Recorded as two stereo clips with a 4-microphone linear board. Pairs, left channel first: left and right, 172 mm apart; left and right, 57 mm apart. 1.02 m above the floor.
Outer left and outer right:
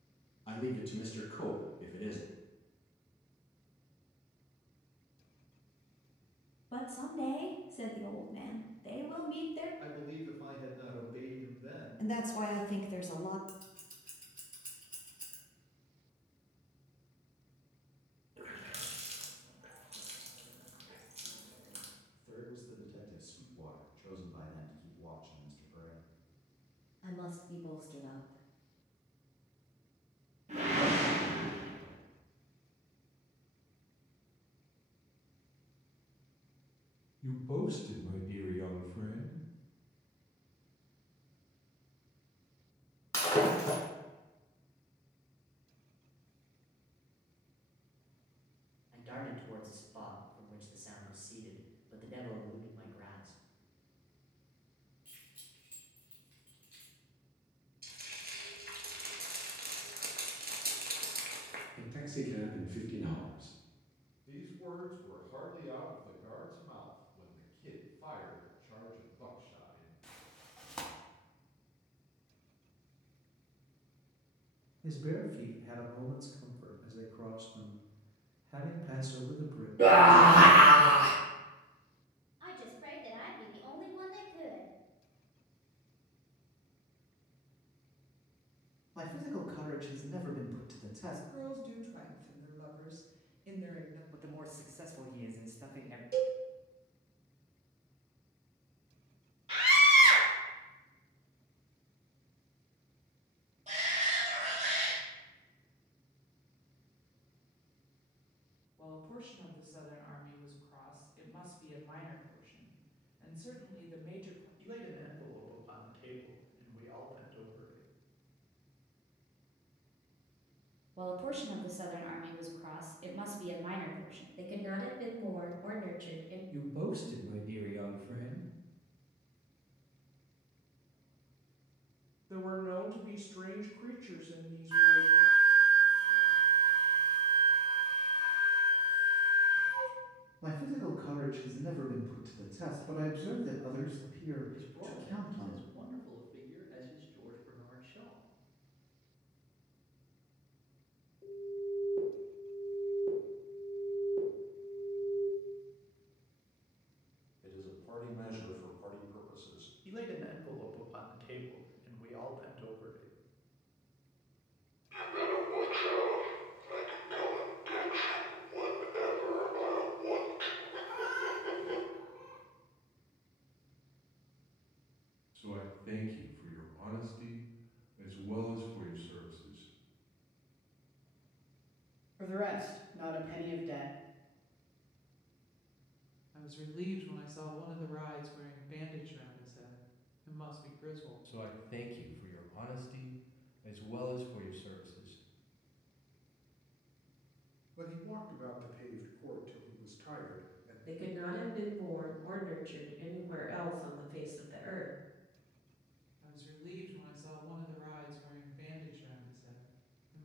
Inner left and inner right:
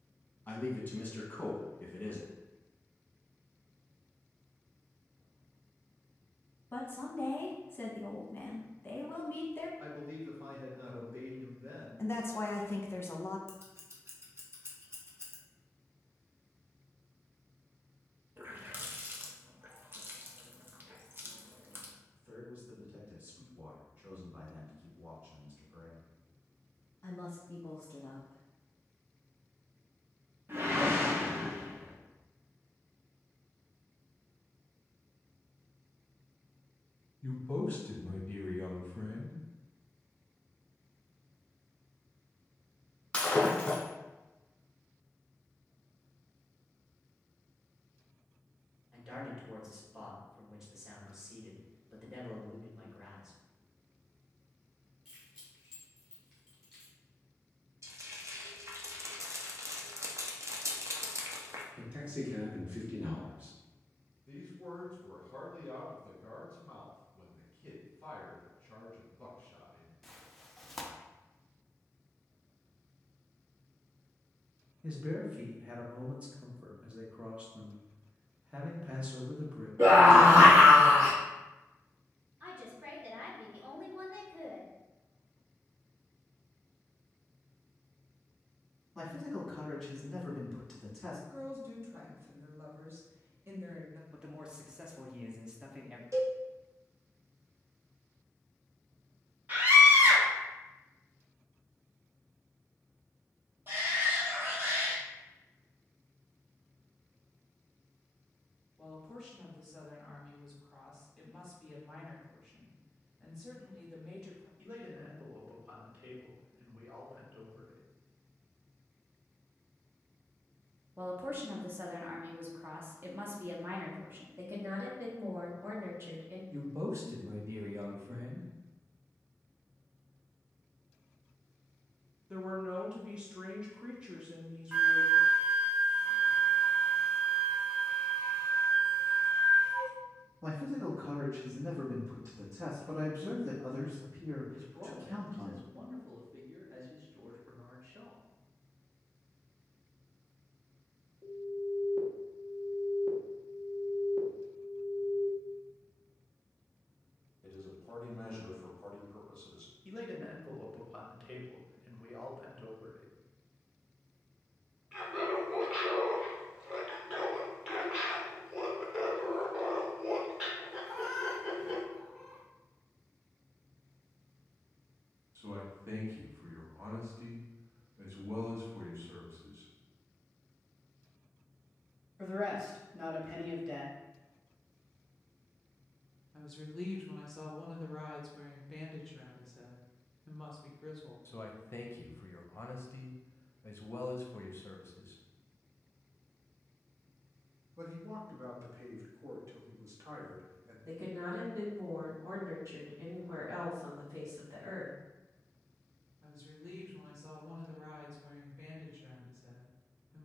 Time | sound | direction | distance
0.5 | a man speaking | 30° left (ahead or behind) | 1.0 m
6.7 | a woman speaking | 35° left (ahead or behind) | 1.0 m
9.8 | a man speaking | 40° right (ahead or behind) | 1.2 m
12.0 | a woman speaking | 45° left (ahead or behind) | 0.6 m
13.5 | scissors | 50° right (ahead or behind) | 0.8 m
18.4 | a running tap | 35° right (ahead or behind) | 0.6 m
22.1 | a man speaking | 30° right (ahead or behind) | 1.9 m
27.0 | a woman speaking | 40° left (ahead or behind) | 1.0 m
30.5 | a whoosh | 40° right (ahead or behind) | 0.8 m
37.2 | a man speaking | 20° left (ahead or behind) | 0.9 m
43.1 | breaking glass | 20° left (ahead or behind) | 1.0 m
48.9 | a man speaking | 10° right (ahead or behind) | 1.5 m
55.0 | keys jangling | 10° right (ahead or behind) | 1.8 m
57.8 | frying | 55° right (ahead or behind) | 0.6 m
61.8 | a man speaking | 25° right (ahead or behind) | 1.3 m
64.3 | a man speaking | 25° left (ahead or behind) | 1.4 m
70.0 | tearing paper | 5° left (ahead or behind) | 0.5 m
74.8 | a man speaking | 20° right (ahead or behind) | 0.8 m
79.8 | a scream | 55° right (ahead or behind) | 1.2 m
82.4 | a woman speaking | 30° right (ahead or behind) | 1.4 m
89.0 | a man speaking | centre (ahead or behind) | 1.7 m
91.3 | a woman speaking | 45° right (ahead or behind) | 1.0 m
94.1 | a man speaking | 15° right (ahead or behind) | 0.7 m
96.1 | a cowbell | 60° right (ahead or behind) | 0.8 m
99.5 | a scream | 30° right (ahead or behind) | 1.8 m
103.7 | a shout | 40° right (ahead or behind) | 1.5 m
108.8 | a woman speaking | 10° right (ahead or behind) | 1.9 m
114.6 | a man speaking | 30° right (ahead or behind) | 1.7 m
121.0 | a woman speaking | 40° right (ahead or behind) | 0.8 m
124.4 | a woman speaking | 50° right (ahead or behind) | 1.2 m
126.5 | a man speaking | 60° right (ahead or behind) | 0.9 m
132.3 | a woman speaking | 20° right (ahead or behind) | 0.6 m
134.7 | a flute | 25° right (ahead or behind) | 0.8 m
140.4 | a man speaking | 70° right (ahead or behind) | 1.1 m
144.5 | a man speaking | 55° right (ahead or behind) | 1.2 m
151.2 | an alarm | 25° right (ahead or behind) | 0.7 m
157.4 | a man speaking | 15° left (ahead or behind) | 1.5 m
159.8 | a man speaking | centre (ahead or behind) | 1.0 m
164.9 | laughter | 15° right (ahead or behind) | 0.9 m
170.8 | a cat meowing | 5° left (ahead or behind) | 0.9 m
175.3 | a man speaking | 50° right (ahead or behind) | 1.2 m
182.2 | a man speaking | 10° right (ahead or behind) | 1.6 m
186.3 | a woman speaking | 5° left (ahead or behind) | 0.6 m
191.2 | a man speaking | 45° left (ahead or behind) | 0.6 m
197.8 | a man speaking | 60° right (ahead or behind) | 1.0 m
200.8 | a woman speaking | 60° right (ahead or behind) | 1.6 m
206.2 | a woman speaking | 60° right (ahead or behind) | 1.4 m